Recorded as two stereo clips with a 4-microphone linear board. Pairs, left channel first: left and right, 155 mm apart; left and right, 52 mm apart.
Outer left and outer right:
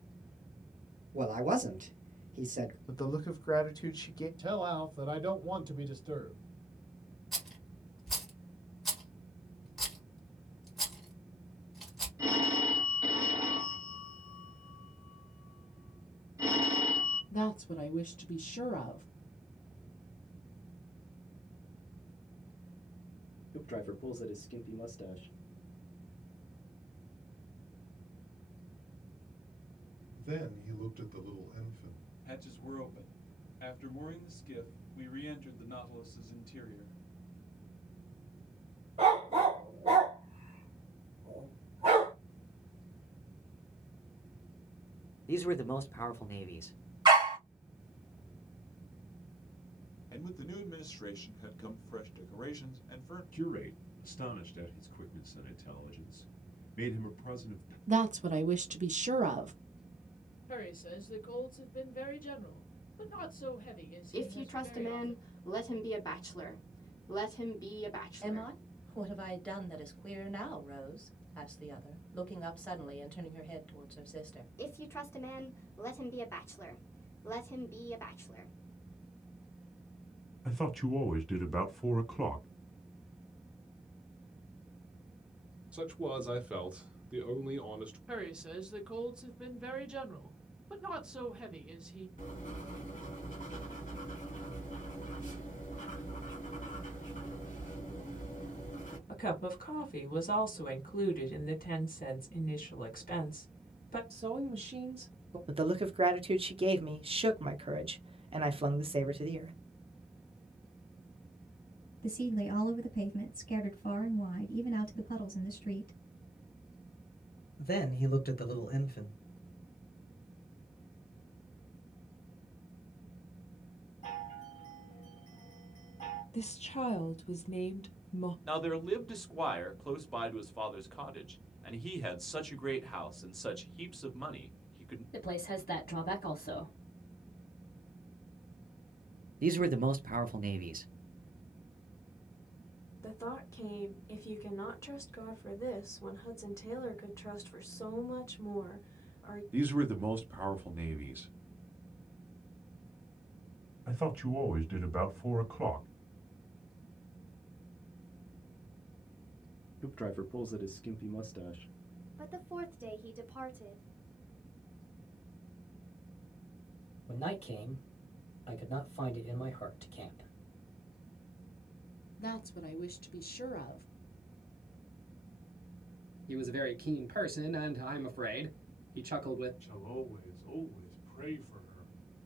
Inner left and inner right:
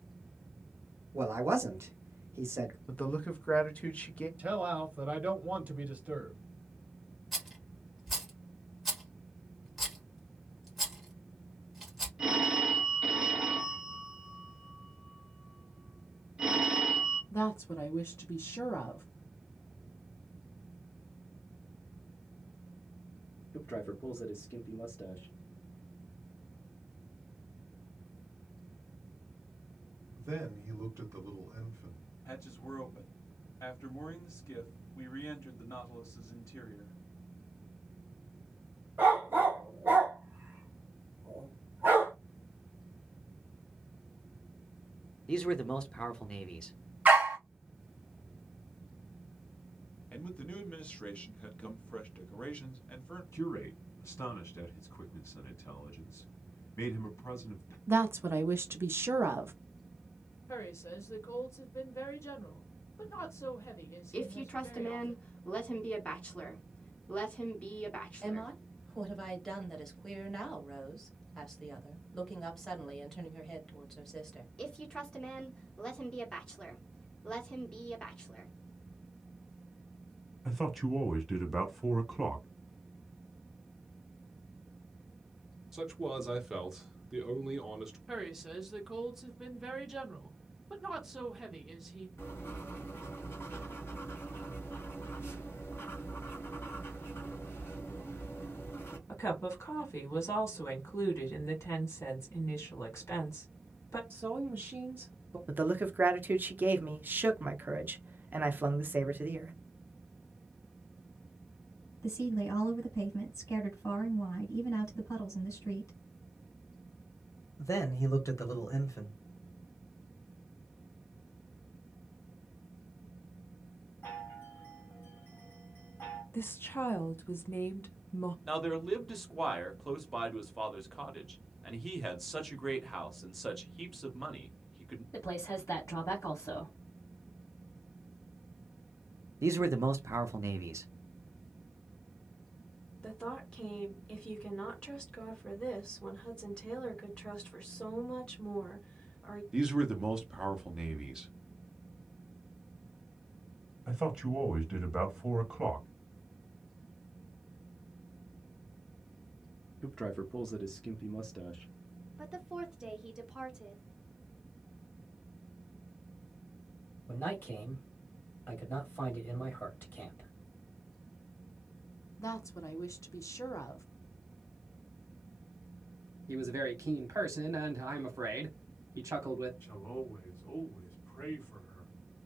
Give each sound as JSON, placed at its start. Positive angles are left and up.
{"t": 1.1, "sound": "a man speaking", "side_deg": -55, "distance_m": 0.8}
{"t": 2.9, "sound": "a man speaking", "side_deg": 25, "distance_m": 0.6}
{"t": 4.4, "sound": "a man speaking", "side_deg": -30, "distance_m": 0.9}
{"t": 7.3, "sound": "a rattle", "side_deg": 0, "distance_m": 1.2}
{"t": 12.2, "sound": "a phone ringing", "side_deg": -20, "distance_m": 0.8}
{"t": 17.3, "sound": "a woman speaking", "side_deg": 60, "distance_m": 0.5}
{"t": 23.5, "sound": "a man speaking", "side_deg": 50, "distance_m": 0.9}
{"t": 30.1, "sound": "a man speaking", "side_deg": -75, "distance_m": 1.0}
{"t": 32.2, "sound": "a man speaking", "side_deg": 75, "distance_m": 1.1}
{"t": 39.0, "sound": "a dog barking", "side_deg": -40, "distance_m": 1.5}
{"t": 45.3, "sound": "a man speaking", "side_deg": 15, "distance_m": 0.6}
{"t": 47.0, "sound": "a dog barking", "side_deg": -30, "distance_m": 1.1}
{"t": 50.1, "sound": "a man speaking", "side_deg": 25, "distance_m": 0.7}
{"t": 53.3, "sound": "a man speaking", "side_deg": 65, "distance_m": 1.4}
{"t": 57.9, "sound": "a woman speaking", "side_deg": -50, "distance_m": 0.5}
{"t": 60.5, "sound": "a woman speaking", "side_deg": 60, "distance_m": 0.7}
{"t": 64.1, "sound": "a woman speaking", "side_deg": 25, "distance_m": 1.0}
{"t": 68.2, "sound": "a woman speaking", "side_deg": 5, "distance_m": 1.3}
{"t": 74.6, "sound": "a woman speaking", "side_deg": 15, "distance_m": 1.1}
{"t": 80.5, "sound": "a man speaking", "side_deg": 0, "distance_m": 1.1}
{"t": 85.7, "sound": "a man speaking", "side_deg": -10, "distance_m": 0.8}
{"t": 88.1, "sound": "a woman speaking", "side_deg": -5, "distance_m": 0.8}
{"t": 92.2, "sound": "writing", "side_deg": 50, "distance_m": 1.7}
{"t": 99.1, "sound": "a woman speaking", "side_deg": 65, "distance_m": 1.3}
{"t": 104.1, "sound": "a woman speaking", "side_deg": -35, "distance_m": 0.7}
{"t": 105.5, "sound": "a man speaking", "side_deg": -35, "distance_m": 0.6}
{"t": 112.0, "sound": "a woman speaking", "side_deg": 70, "distance_m": 1.4}
{"t": 117.6, "sound": "a man speaking", "side_deg": 75, "distance_m": 0.8}
{"t": 124.0, "sound": "a chime", "side_deg": 45, "distance_m": 1.2}
{"t": 126.3, "sound": "a woman speaking", "side_deg": 45, "distance_m": 0.5}
{"t": 128.4, "sound": "a man speaking", "side_deg": 0, "distance_m": 0.8}
{"t": 135.1, "sound": "a woman speaking", "side_deg": 80, "distance_m": 1.1}
{"t": 139.4, "sound": "a man speaking", "side_deg": -65, "distance_m": 0.5}
{"t": 143.0, "sound": "a woman speaking", "side_deg": 20, "distance_m": 1.3}
{"t": 149.5, "sound": "a man speaking", "side_deg": -10, "distance_m": 0.6}
{"t": 153.9, "sound": "a man speaking", "side_deg": -5, "distance_m": 1.1}
{"t": 159.8, "sound": "a man speaking", "side_deg": 10, "distance_m": 0.5}
{"t": 162.2, "sound": "a woman speaking", "side_deg": -10, "distance_m": 0.8}
{"t": 167.1, "sound": "a man speaking", "side_deg": 40, "distance_m": 1.2}
{"t": 172.2, "sound": "a woman speaking", "side_deg": 80, "distance_m": 0.6}
{"t": 176.3, "sound": "a man speaking", "side_deg": -75, "distance_m": 1.1}
{"t": 179.6, "sound": "a man speaking", "side_deg": 45, "distance_m": 1.0}